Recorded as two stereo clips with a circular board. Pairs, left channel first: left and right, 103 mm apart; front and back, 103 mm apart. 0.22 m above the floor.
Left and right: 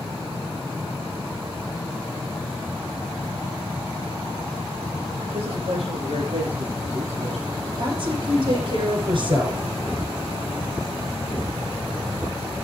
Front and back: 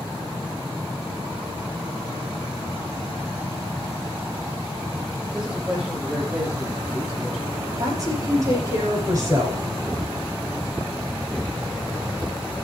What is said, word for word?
This is a question for the Patsy can take care of herself.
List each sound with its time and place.
5.3 s a man speaking: 100° right, 8 m; by 7.5 s 90° right, 8.5 m
7.8 s a woman speaking: 125° right, 10 m